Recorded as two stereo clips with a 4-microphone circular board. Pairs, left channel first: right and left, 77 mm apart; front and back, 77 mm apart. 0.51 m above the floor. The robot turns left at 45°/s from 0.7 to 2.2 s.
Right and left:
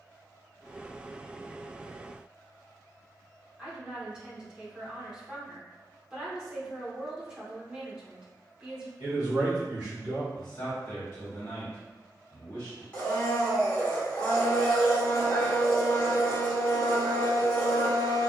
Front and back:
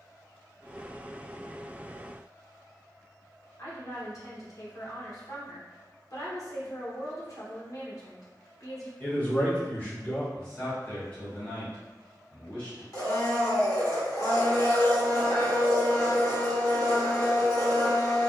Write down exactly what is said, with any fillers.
I do not intend to take her honors from her, but I will save her a world of trouble in management. Be as you it is right that you should go. I sat there till the night and wished it.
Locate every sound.
3.6 s a woman speaking: 15° left, 0.9 m
9.0 s a man speaking: 45° left, 1.4 m
10.3 s a man speaking: 50° right, 1.4 m
12.9 s a blender: 20° right, 1.5 m